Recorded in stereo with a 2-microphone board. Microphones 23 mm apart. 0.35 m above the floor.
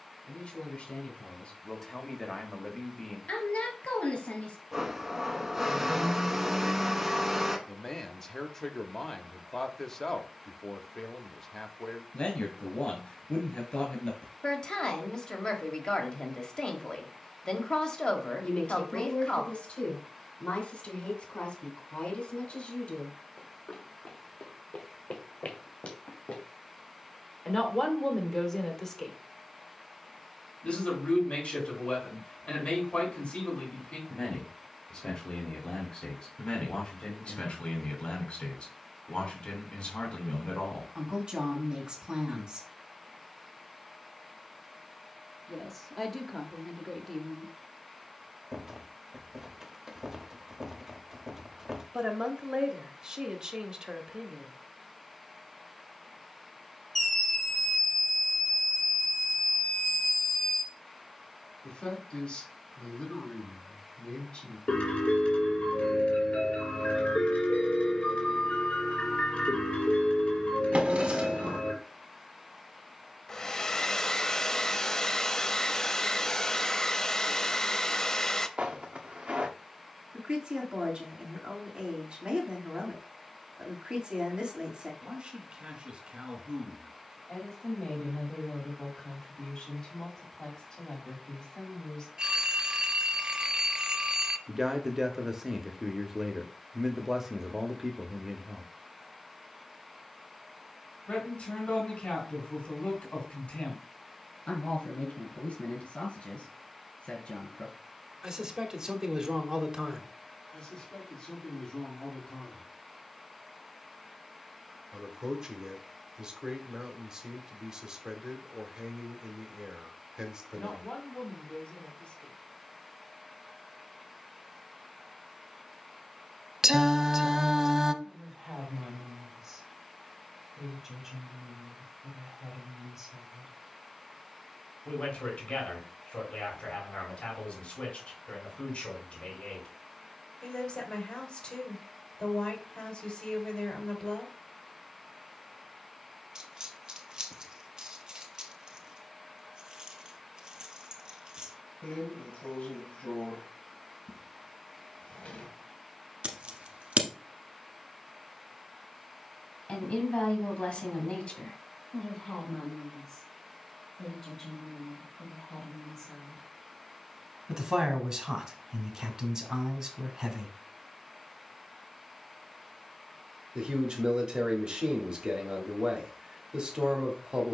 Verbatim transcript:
I need to understand you, promise. Will tell me that I am a living being. I'm not going to Sunday school. The man's hair-trigger mind had thought this out before Phelan was halfway. Lanyard, for one, wouldn't have thought him the... For a time, Mister Murphy regarded him disdainfully, then crossed over, you may take my word for this too. My sister hates Crosby quite as much as you do. And not one woman goes in at this gate. This is a rude makeshift of a weapon, and it may quite conceivably be pink. Many, especially in the Atlantic states. Many, Washington, especially in the Atlantic states. Washington is hardly known at all. Uncle John makes plans. Yes, I do comprehend a great deal. But a month later, she had changed her opinion. The fact is, a literary man named Jimmy. Lucrezia Borgia, in her own age, may have been heroic, but Lucrezia in this late century. Why should Cassius Calhoun? Edison made another notable contribution to multiplex telegraphy some years. He died the death of a saint a few years later, amid the blessings of all the people whom he had helped. Breton turned on the captive with a look of contempt. I'm all for making a policeman into sausages, said John Crook. I suspected something was wrong all the time. I suspected something was wrong all the time. On approaching it, this great mountain seemed to be suspended or hanging in the air, hence the name. Not one woman goes in at this gate. Ta-da! Have my moments. They judge me with a head on one side. We went through it together, shortly after having our metabolism switched during the food shortage of eighty-eight. He lives at my house, too. The white house you see over there on the bluff. Opening and closing the drawer. An invaluable blessing of nature. I have had my moments. They judge a man with a head on one side. But the fire was hot, and the captain's eyes were heavy. The huge military machine was getting underway. The storm of public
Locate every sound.
0.2 s a man speaking: 60° left (ahead or behind), 2.5 m
1.6 s a man speaking: 15° left (ahead or behind), 1.7 m
3.3 s a woman speaking: 70° left (ahead or behind), 3 m
4.7 s a blender: 20° right (ahead or behind), 1.0 m
7.7 s a man speaking: 15° left (ahead or behind), 0.9 m
12.1 s a man speaking: 60° left (ahead or behind), 1.7 m
14.4 s a woman speaking: 35° left (ahead or behind), 1.6 m
18.4 s a woman speaking: 60° left (ahead or behind), 2.5 m
23.4 s running footsteps: 35° left (ahead or behind), 1.2 m; by 26.4 s 80° left, 2 m
27.4 s a woman speaking: 15° left (ahead or behind), 1.5 m
30.6 s a man speaking: 60° left (ahead or behind), 3.5 m
34.1 s a man speaking: 40° left (ahead or behind), 1.6 m
36.4 s a man speaking: 55° left (ahead or behind), 3 m
41.0 s a woman speaking: 40° right (ahead or behind), 3 m
45.5 s a woman speaking: centre (ahead or behind), 0.9 m
48.5 s a rattle: 20° right (ahead or behind), 0.9 m
51.9 s a woman speaking: 40° right (ahead or behind), 1.1 m
57.0 s a scream: 10° left (ahead or behind), 2 m
61.6 s a man speaking: 45° left (ahead or behind), 3 m
64.7 s a piano: 65° left (ahead or behind), 3.5 m
70.7 s a drawer: 70° right (ahead or behind), 1.6 m
73.3 s a hair dryer: 25° left (ahead or behind), 0.5 m
78.6 s footsteps: 70° right (ahead or behind), 1.4 m
80.1 s a woman speaking: 50° right (ahead or behind), 2.5 m
85.0 s a man speaking: 50° right (ahead or behind), 2 m
87.3 s a woman speaking: 35° left (ahead or behind), 2.5 m
92.2 s a phone ringing: 35° right (ahead or behind), 0.7 m
94.5 s a man speaking: 20° right (ahead or behind), 0.9 m
101.1 s a man speaking: 60° left (ahead or behind), 4 m
104.5 s a man speaking: 70° left (ahead or behind), 3 m
108.2 s a man speaking: 35° right (ahead or behind), 1.3 m
110.5 s a man speaking: 40° left (ahead or behind), 2.5 m
114.9 s a man speaking: 35° right (ahead or behind), 1.3 m
120.5 s a woman speaking: 45° left (ahead or behind), 2.5 m
126.6 s singing: 20° right (ahead or behind), 0.6 m
128.0 s a woman speaking: 20° right (ahead or behind), 2 m
134.8 s a man speaking: 60° left (ahead or behind), 3.5 m
140.4 s a woman speaking: 50° left (ahead or behind), 2 m
146.3 s a dropped coin: 40° right (ahead or behind), 1.1 m
151.8 s a drawer: 75° left (ahead or behind), 3 m
156.2 s scissors: 70° right (ahead or behind), 1.1 m
159.7 s a woman speaking: 60° left (ahead or behind), 2.5 m
161.9 s a woman speaking: 15° left (ahead or behind), 1.7 m
167.5 s a man speaking: 30° right (ahead or behind), 1.4 m
173.6 s a man speaking: 45° right (ahead or behind), 1.3 m